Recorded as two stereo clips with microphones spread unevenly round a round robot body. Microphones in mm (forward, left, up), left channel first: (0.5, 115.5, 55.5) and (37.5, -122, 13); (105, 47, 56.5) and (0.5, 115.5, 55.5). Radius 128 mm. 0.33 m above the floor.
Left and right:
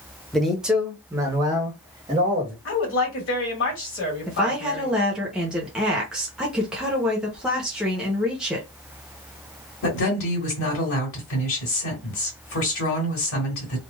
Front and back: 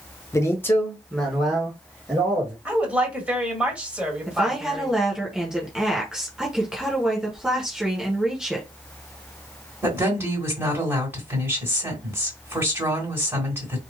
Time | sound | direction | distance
0.3 | a man speaking | 10° right | 0.8 m
2.6 | a woman speaking | 70° left | 1.9 m
4.3 | a woman speaking | 140° right | 0.9 m
9.8 | a woman speaking | 80° left | 2 m